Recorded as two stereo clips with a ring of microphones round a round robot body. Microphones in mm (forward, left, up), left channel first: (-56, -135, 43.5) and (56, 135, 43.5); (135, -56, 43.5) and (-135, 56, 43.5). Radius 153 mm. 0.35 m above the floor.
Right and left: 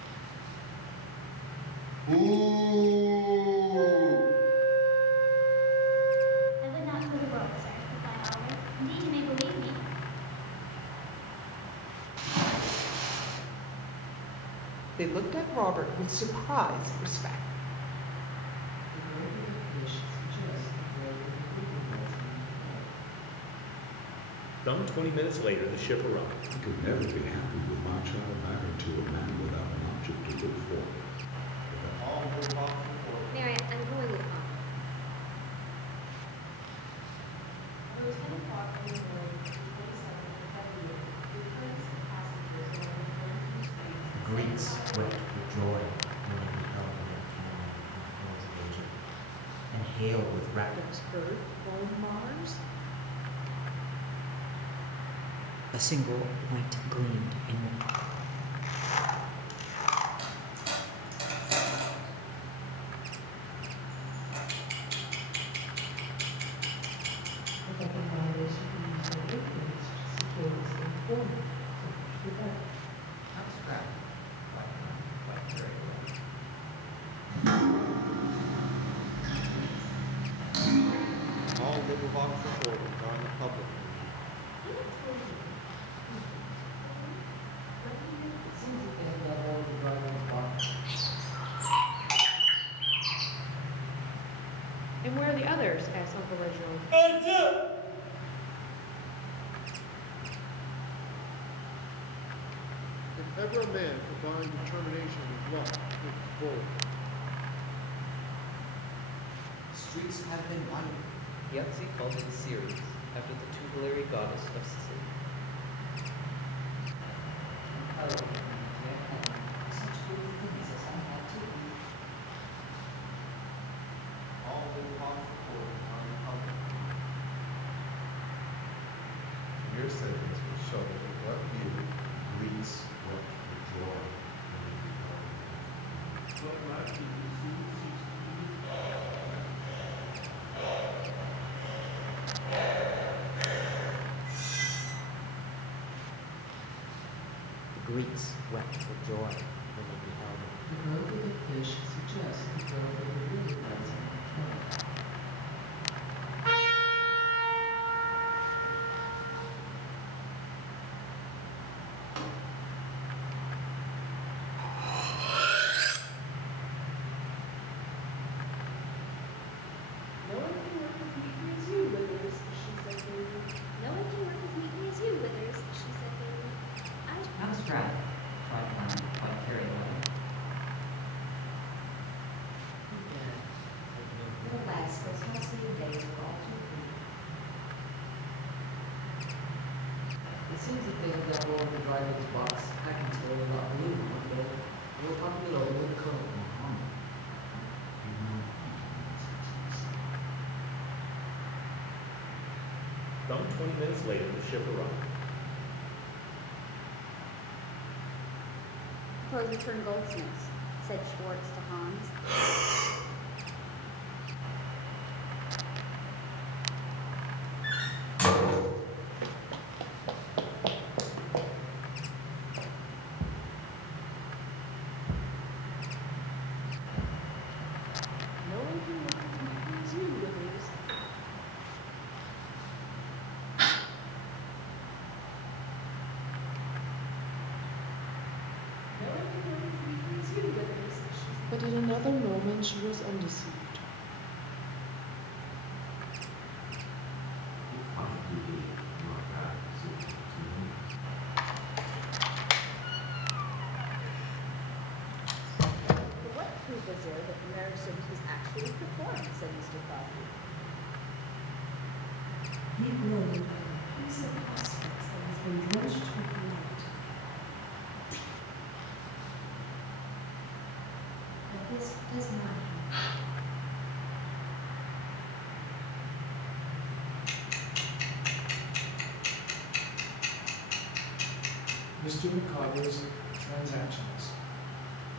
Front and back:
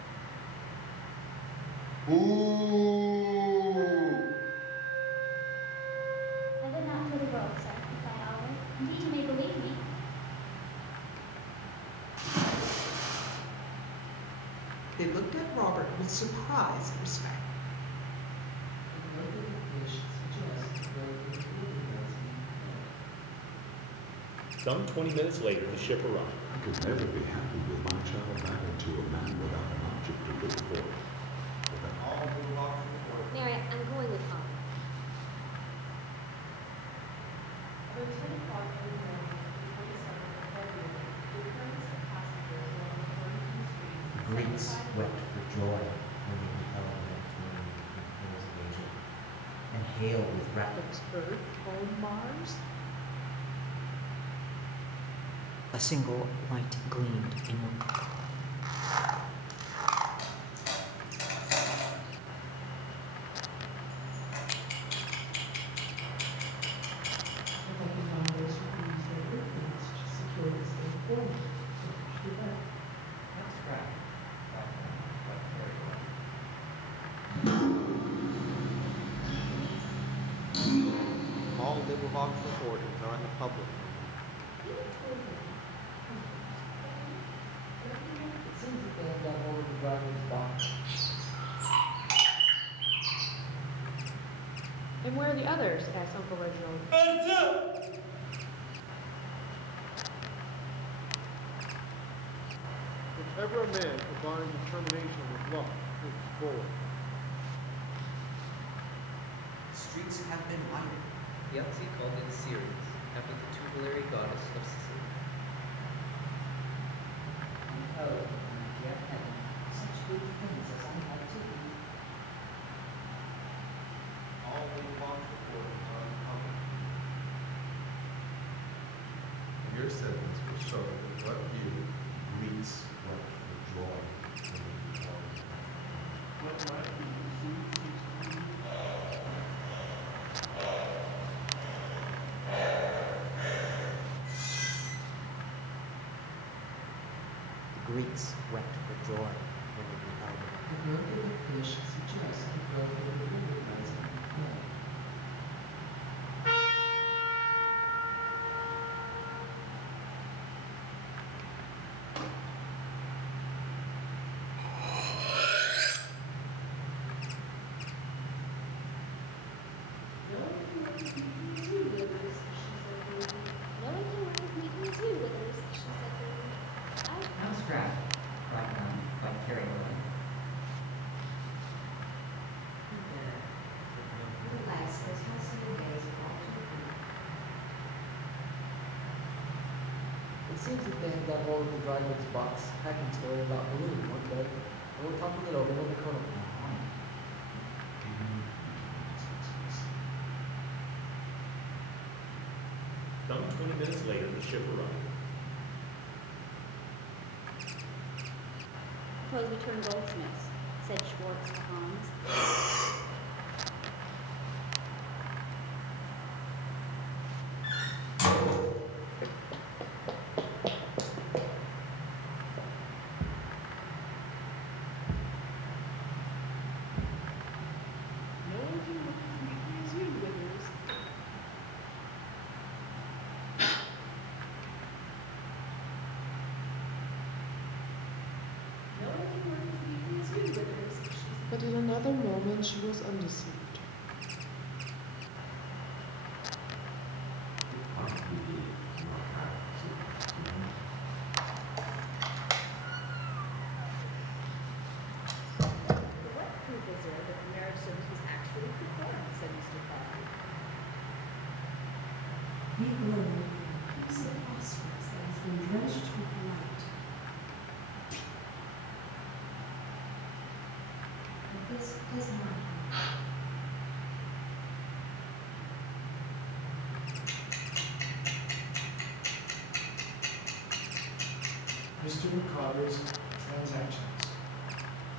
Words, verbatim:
Ooh. I would not for the world, sir, if I allow it. Indeed, you may believe me. They looked at Robert with surprise and respect. The growth of the fish suggests the growth of the animals in the pond. Some twenty minutes later, the ship arrived. I could never be happy with my child back into a man without an object to live for. Without all the love for. Mary, I'm going with Father. About ten o'clock on the morning of the twenty-seventh of February, the currents of passengers along the London streets. The Greeks wept for joy when they beheld Mediterranean contours of Asia, and hailed with rapids Earth on Mars. A single light gleamed in one. The Viking violation used their influence to secure its informant from to prevent. Not scrap, but not quite carried away. All LibriVox recordings are in the public domain. You have told me something before? Let me hear. It seems that they have done all of the driving properly. And where are the others? Asked Uncle Reginald. That's it! If ever a man combined determination with luck, it was Bullard. The streets have been wild. Piazzi called it Ceres, after the tutelary goddess of Sicily. You tell me yet and such good things as I had to eat. All LibriVox recordings are in the public domain. Your sentence was so for what view? Greeks wept for joy when they beheld Mediterranean. What right view soon ceased to be needed? The Greeks wept for joy when they beheld it. The growth of the fish suggests the growth of the river rising in flood. No one can work as neatly as you, Livers, she said gaily. No one can work as neatly as you, Livers, she said gaily. I... Not a scrap, cried Clem, quite carried away. Too bad, said Pinocchio. Alas, those halcyon days were all too brief. It seems that they have got hold of the dry goods box packing story about Baloo one day, and we're talking it over with the Colonel. Uh-huh. Give me a few minutes, Mister Some twenty minutes later, the ship arrived. Suppose we turn goldsmiths, said Schwartz to Hans. No one can work as neatly as you, Withers. No one can work as neatly as you, Withers. She... But in another moment she was undeceived. What do ye, your God, to, to me? But what proof is there that the marriage service was actually performed, said Mister Crosby. He glowed with a piece of phosphorus that has been drenched with light. But this does not help. Mister Micawber's transactions.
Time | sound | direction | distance
2.1 | a shout | 80° left | 2 m
3.7 | a flute | 100° left | 0.5 m
6.6 | a woman speaking | 55° left | 2 m
12.2 | a splash | 75° left | 1.9 m
15.0 | a woman speaking | 15° right | 1.2 m
18.9 | a woman speaking | 80° right | 5.5 m
24.6 | a man speaking | 145° right | 1.2 m
26.5 | a man speaking | 135° right | 1.7 m
32.0 | a man speaking | 140° left | 3 m
33.3 | a woman speaking | 95° left | 1.1 m
37.9 | a woman speaking | 120° right | 3 m
44.1 | a man speaking | 35° left | 2 m
50.8 | a woman speaking | 45° left | 1.1 m
55.7 | a man speaking | 60° left | 0.8 m
57.8 | a zipper | 145° right | 1.0 m
60.2 | a dropped coin | 5° right | 1.9 m
64.5 | ticking | 10° left | 1.9 m
67.7 | a woman speaking | 170° right | 1.9 m
73.3 | a man speaking | 85° right | 2.5 m
77.3 | dripping | 50° left | 1.3 m
81.6 | a man speaking | 60° left | 0.8 m
84.6 | a woman speaking | 150° right | 2 m
88.4 | a man speaking | 50° left | 1.6 m
90.6 | a bird | 160° left | 1.7 m
95.0 | a woman speaking | 80° right | 0.9 m
96.9 | a scream | 130° left | 2.5 m
103.2 | a man speaking | 100° right | 0.9 m
109.7 | a man speaking | 170° left | 2.5 m
111.5 | a man speaking | 60° right | 1.3 m
117.7 | a man speaking | 105° right | 2.5 m
124.4 | a man speaking | 15° right | 3.5 m
129.6 | a man speaking | 170° right | 1.7 m
132.2 | a man speaking | 140° right | 2.5 m
136.4 | a man speaking | 100° right | 3.5 m
138.5 | breathing | 105° right | 5 m
144.2 | a squeak | straight ahead | 3 m
147.8 | a man speaking | 150° right | 0.9 m
150.7 | a woman speaking | 160° right | 2 m
156.4 | a trumpet | 40° left | 3 m
162.2 | tapping | 90° left | 2.5 m
164.6 | cutlery clinking | 100° left | 0.8 m
170.2 | a woman speaking | 25° right | 1.9 m
173.8 | a woman speaking | 85° right | 1.1 m
177.4 | a man speaking | 75° right | 2.5 m
182.9 | a man speaking | 110° left | 1.4 m
184.4 | a woman speaking | 65° right | 4.5 m
190.5 | a man speaking | 80° left | 1.7 m
196.3 | a man speaking | 15° right | 3.5 m
203.3 | a man speaking | 170° left | 1.7 m
209.2 | a woman speaking | 175° right | 1.0 m
212.2 | breathing | 55° left | 3.5 m
217.6 | a door slam | 30° right | 2.5 m
219.2 | running footsteps | 35° left | 0.6 m
223.2 | a thud | 115° left | 0.8 m
228.4 | a woman speaking | 5° left | 1.1 m
230.9 | a piano | 110° left | 1.6 m
233.6 | a gasp | 45° left | 1.0 m
238.9 | a woman speaking | 165° right | 2.5 m
241.5 | a woman speaking | 25° left | 0.9 m
247.7 | a man speaking | 150° right | 3.5 m
251.4 | a squeak | 125° right | 0.6 m
256.2 | a woman speaking | straight ahead | 0.9 m
262.8 | a woman speaking | 125° right | 4.5 m
268.1 | a clunk | 40° right | 1.3 m
271.5 | a woman speaking | 20° left | 3.5 m
272.9 | a gasp | 155° right | 2.5 m
277.3 | ticking | 100° right | 1.9 m
282.0 | a man speaking | 40° right | 4.5 m